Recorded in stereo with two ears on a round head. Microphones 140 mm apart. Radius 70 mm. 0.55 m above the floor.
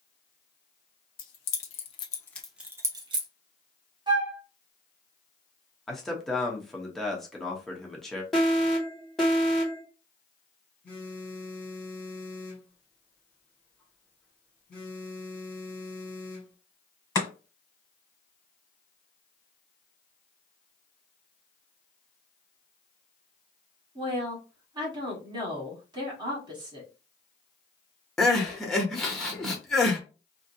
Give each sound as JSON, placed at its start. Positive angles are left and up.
{"t": 1.2, "sound": "keys jangling", "side_deg": 60, "distance_m": 1.1}
{"t": 4.1, "sound": "a flute", "side_deg": -30, "distance_m": 0.8}
{"t": 5.9, "sound": "a man speaking", "side_deg": 0, "distance_m": 0.8}
{"t": 8.3, "sound": "an alarm", "side_deg": 0, "distance_m": 1.6}
{"t": 10.8, "sound": "a phone buzzing", "side_deg": 10, "distance_m": 2.0}
{"t": 17.1, "sound": "chopping", "side_deg": 20, "distance_m": 1.7}
{"t": 23.9, "sound": "a woman speaking", "side_deg": -30, "distance_m": 1.6}
{"t": 28.2, "sound": "crying", "side_deg": 0, "distance_m": 0.8}